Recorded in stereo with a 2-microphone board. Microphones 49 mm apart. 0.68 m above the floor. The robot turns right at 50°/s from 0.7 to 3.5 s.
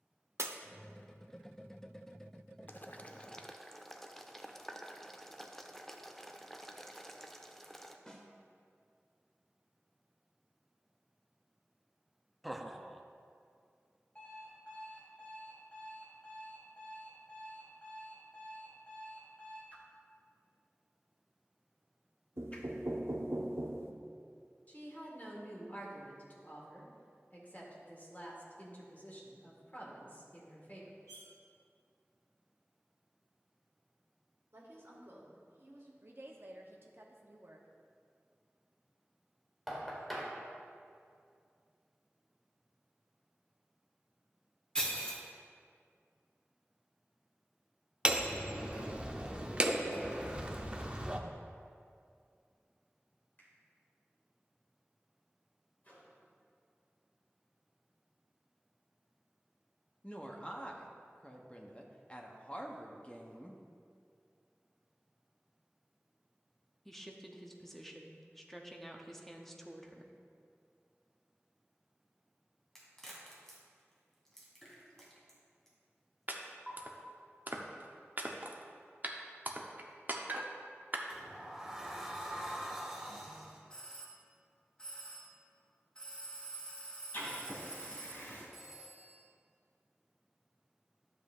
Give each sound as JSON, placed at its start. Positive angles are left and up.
{"t": 0.4, "sound": "breaking glass", "side_deg": -70, "distance_m": 0.5}
{"t": 2.7, "sound": "boiling", "side_deg": 45, "distance_m": 0.5}
{"t": 8.1, "sound": "a snare drum", "side_deg": 15, "distance_m": 1.0}
{"t": 12.4, "sound": "laughter", "side_deg": 0, "distance_m": 0.5}
{"t": 14.2, "sound": "an alarm clock", "side_deg": 30, "distance_m": 2.5}
{"t": 19.7, "sound": "a whoosh", "side_deg": 25, "distance_m": 1.1}
{"t": 22.4, "sound": "knocking", "side_deg": -60, "distance_m": 0.7}
{"t": 24.7, "sound": "a woman speaking", "side_deg": 35, "distance_m": 1.8}
{"t": 31.1, "sound": "cutlery clinking", "side_deg": 70, "distance_m": 1.4}
{"t": 34.5, "sound": "a woman speaking", "side_deg": -55, "distance_m": 1.9}
{"t": 36.0, "sound": "a woman speaking", "side_deg": -50, "distance_m": 0.9}
{"t": 39.7, "sound": "knocking", "side_deg": 0, "distance_m": 1.5}
{"t": 44.8, "sound": "breaking glass", "side_deg": 15, "distance_m": 1.3}
{"t": 48.0, "sound": "hammering", "side_deg": -20, "distance_m": 0.6}
{"t": 53.4, "sound": "a finger snap", "side_deg": 45, "distance_m": 2.5}
{"t": 55.8, "sound": "a microwave", "side_deg": 30, "distance_m": 2.5}
{"t": 60.0, "sound": "a woman speaking", "side_deg": 25, "distance_m": 0.8}
{"t": 66.8, "sound": "a woman speaking", "side_deg": 5, "distance_m": 0.8}
{"t": 72.8, "sound": "a crack", "side_deg": 10, "distance_m": 2.0}
{"t": 76.3, "sound": "chopping", "side_deg": -35, "distance_m": 0.7}
{"t": 81.1, "sound": "a sliding door", "side_deg": -10, "distance_m": 2.0}
{"t": 83.7, "sound": "a doorbell", "side_deg": 20, "distance_m": 1.2}
{"t": 87.1, "sound": "writing", "side_deg": 45, "distance_m": 3.0}
{"t": 88.5, "sound": "a phone ringing", "side_deg": -10, "distance_m": 1.2}